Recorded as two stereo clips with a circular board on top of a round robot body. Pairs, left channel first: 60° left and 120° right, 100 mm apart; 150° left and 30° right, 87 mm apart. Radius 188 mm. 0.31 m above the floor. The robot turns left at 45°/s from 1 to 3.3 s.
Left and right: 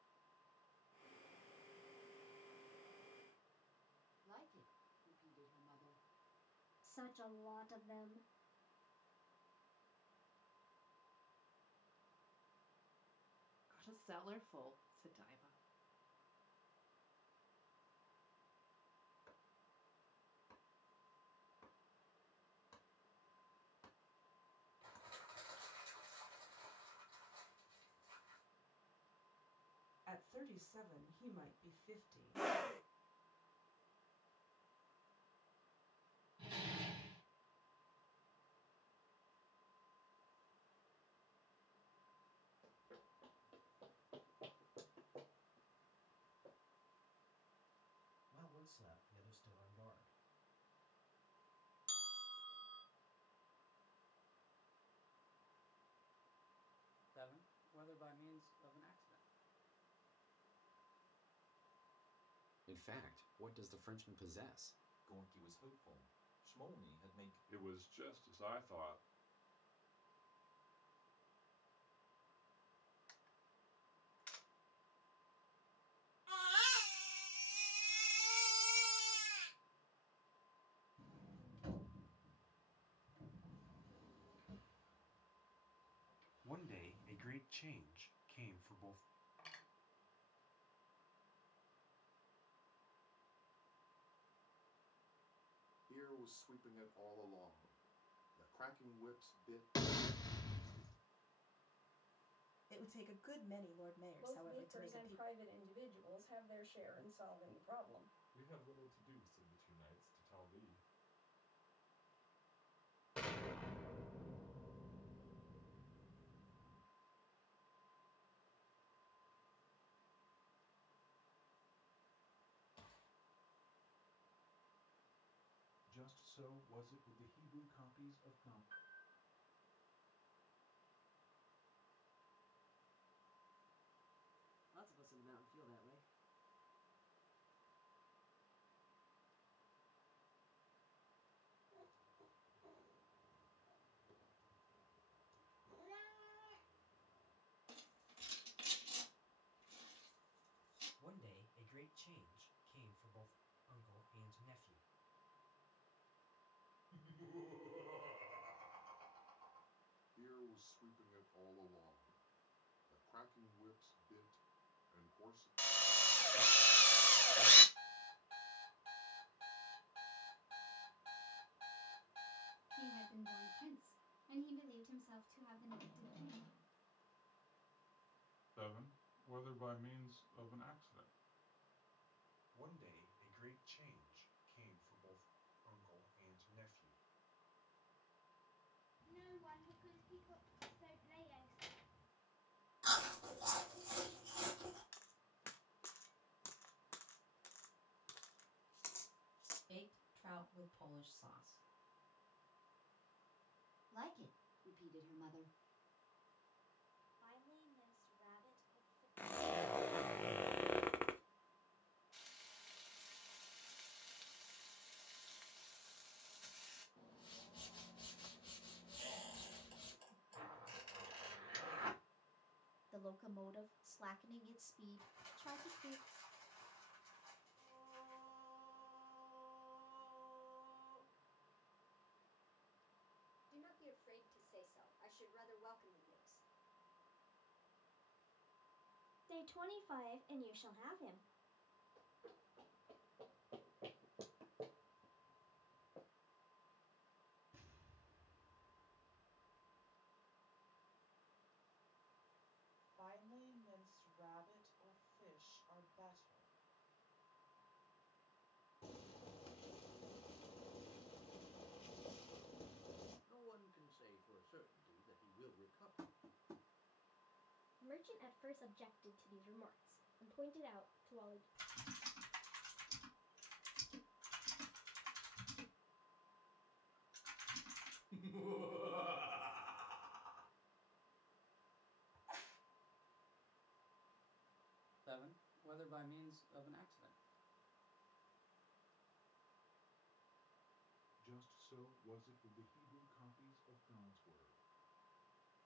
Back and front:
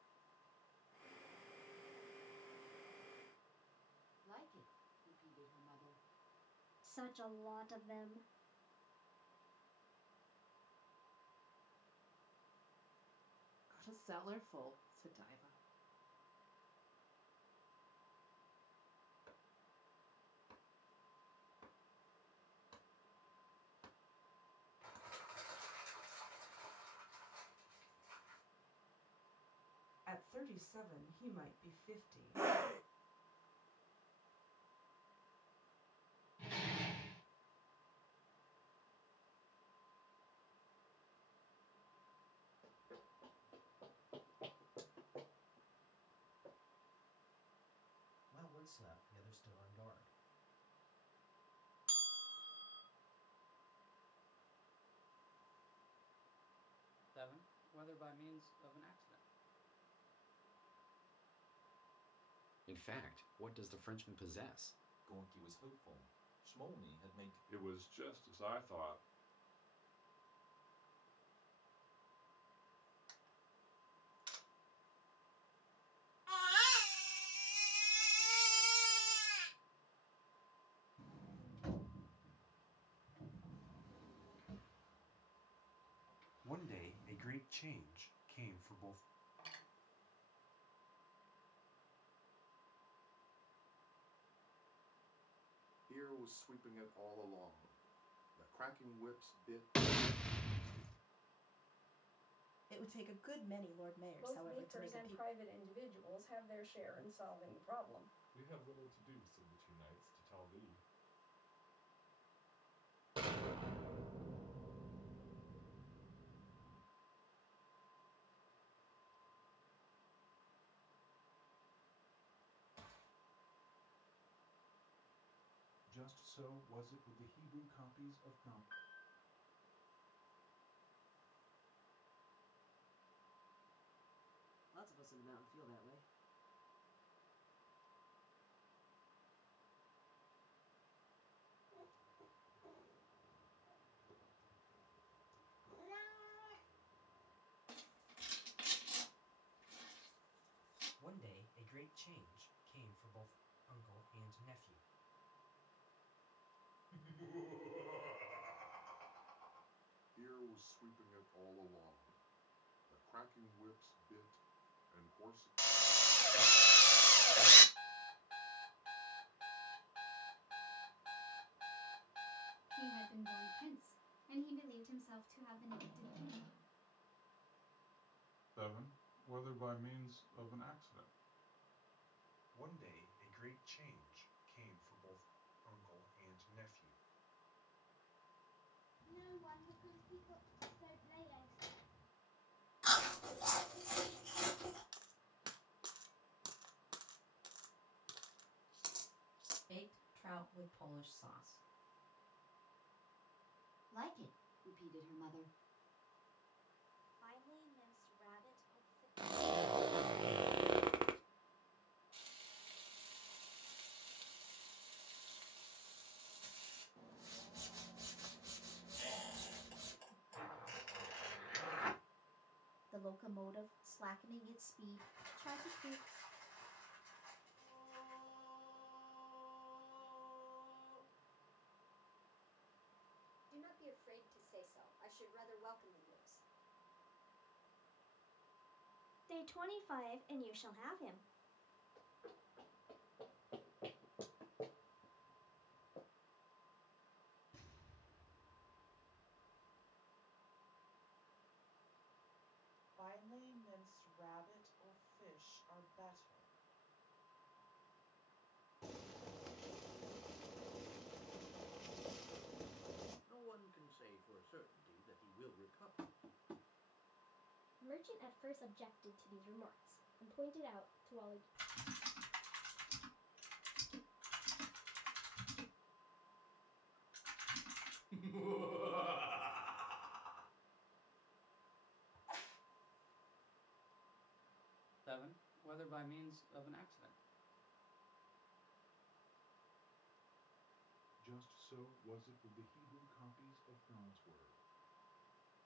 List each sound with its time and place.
4.2 s a woman speaking: 90° right, 1.9 m
6.8 s a woman speaking: 50° left, 1.1 m
13.7 s a woman speaking: 50° right, 1.0 m
19.3 s chopping: 5° left, 1.4 m
24.8 s crushing: 100° right, 3 m
30.1 s a woman speaking: 100° right, 3 m
32.4 s a scream: 30° right, 0.9 m
36.4 s a door slam: 135° right, 1.9 m
42.6 s running footsteps: 90° right, 0.6 m; by 46.5 s 100° right, 3 m
48.3 s a man speaking: 115° right, 3 m
51.9 s a bell: 90° right, 2 m
57.1 s a man speaking: 80° left, 1.2 m
62.7 s a man speaking: 140° right, 1.0 m
65.1 s a man speaking: 10° left, 1.5 m
67.5 s a man speaking: 80° right, 1.3 m
73.1 s a camera shutter: 15° right, 1.1 m
76.3 s a baby crying: 110° right, 2.5 m
81.0 s a sliding door: 120° right, 2.5 m
86.4 s a man speaking: 120° left, 1.2 m
89.4 s cutlery clinking: 20° right, 1.3 m
95.9 s a man speaking: 35° left, 1.5 m
99.8 s an explosion: 75° left, 0.6 m
102.7 s a woman speaking: 85° left, 1.3 m
104.2 s a woman speaking: 110° right, 3 m
108.3 s a man speaking: 35° left, 1.9 m
113.2 s an explosion: 20° right, 1.3 m
122.8 s a gunshot: 25° left, 1.0 m
125.9 s a man speaking: 15° left, 2.0 m
128.7 s a piano: 135° right, 2.5 m
134.7 s a man speaking: 170° right, 1.4 m
141.7 s a cat meowing: 150° right, 0.8 m
147.7 s a rattle: 100° right, 2.5 m
151.0 s a man speaking: 115° right, 3 m
156.9 s laughter: 135° right, 2.5 m
160.2 s a man speaking: 30° left, 1.5 m
165.6 s a drill: 110° left, 0.9 m
167.8 s an alarm clock: 110° right, 1.5 m
172.8 s a woman speaking: 90° right, 2.5 m
175.6 s a drawer: 10° left, 1.5 m
178.6 s a man speaking: 5° right, 1.8 m
182.5 s a man speaking: 120° right, 2 m
189.0 s a child speaking: 155° left, 0.9 m
192.8 s chewing: 135° right, 1.6 m
194.9 s a dropped coin: 5° right, 0.7 m
199.7 s a woman speaking: 90° right, 2 m
203.9 s a woman speaking: 85° right, 2.5 m
207.2 s a woman speaking: 125° right, 2.5 m
209.2 s a zipper: 10° right, 0.5 m
212.1 s frying: 30° right, 0.7 m
217.0 s a whoosh: 20° left, 0.9 m
219.0 s a squeak: 135° right, 2.5 m
220.3 s a zipper: 110° right, 2 m
222.9 s a woman speaking: 30° right, 1.4 m
225.0 s crushing: 100° right, 3 m
227.6 s singing: 170° left, 0.6 m
233.5 s a woman speaking: 20° left, 1.8 m
239.3 s a woman speaking: 125° right, 1.2 m
241.9 s running footsteps: 125° right, 2.5 m; by 246.1 s 125° left, 0.5 m
247.5 s an explosion: 170° right, 1.2 m
253.0 s a woman speaking: 110° right, 2.5 m
258.8 s boiling: 55° left, 1.0 m
263.3 s a man speaking: 90° left, 1.4 m
266.0 s tapping: 90° right, 1.0 m
267.8 s a woman speaking: 60° right, 1.4 m
271.6 s typing on a keyboard: 95° right, 2.0 m
278.1 s laughter: 105° right, 1.7 m
282.1 s a crack: 165° right, 1.2 m
285.1 s a man speaking: 140° right, 1.5 m
291.2 s a man speaking: 25° left, 1.3 m